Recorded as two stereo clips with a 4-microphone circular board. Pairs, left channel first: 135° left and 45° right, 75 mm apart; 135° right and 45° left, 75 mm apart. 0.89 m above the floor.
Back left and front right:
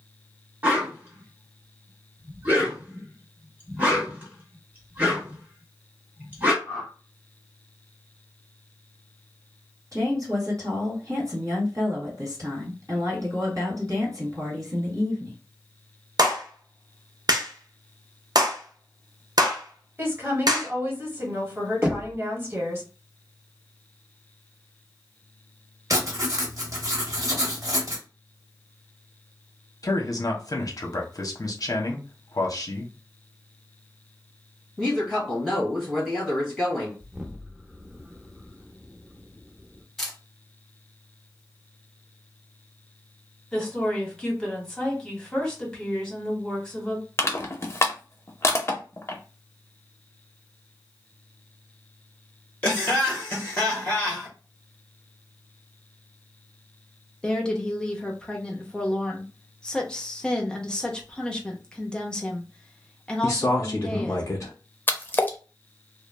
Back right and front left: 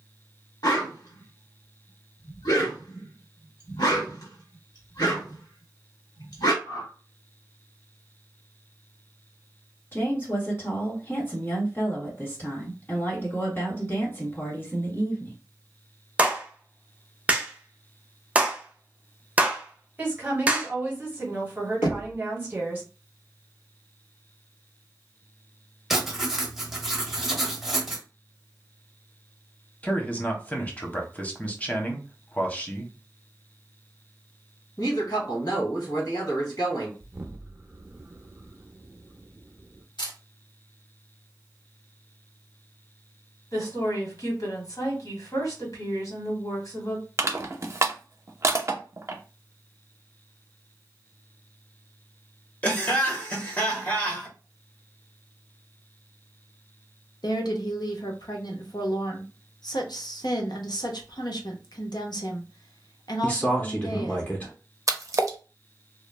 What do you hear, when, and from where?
0.6 s a whoosh: 110° right, 1.1 m
6.6 s a whoosh: 130° right, 1.4 m
9.9 s a woman speaking: 80° right, 1.6 m
16.2 s a clap: 25° right, 0.6 m
20.0 s a woman speaking: 5° right, 1.2 m
21.8 s knocking: 120° right, 1.1 m
25.9 s writing: 40° right, 0.8 m
29.8 s a man speaking: 160° left, 0.7 m
34.8 s a woman speaking: 135° right, 1.5 m
37.0 s an explosion: 25° left, 0.5 m
40.0 s a camera shutter: 135° right, 0.8 m
43.5 s a woman speaking: 145° right, 1.4 m
47.2 s crushing: 90° left, 0.5 m
52.6 s laughter: straight behind, 0.9 m
57.2 s a woman speaking: 145° right, 0.7 m
63.2 s a man speaking: 165° left, 0.5 m
64.9 s a splash: 80° left, 0.5 m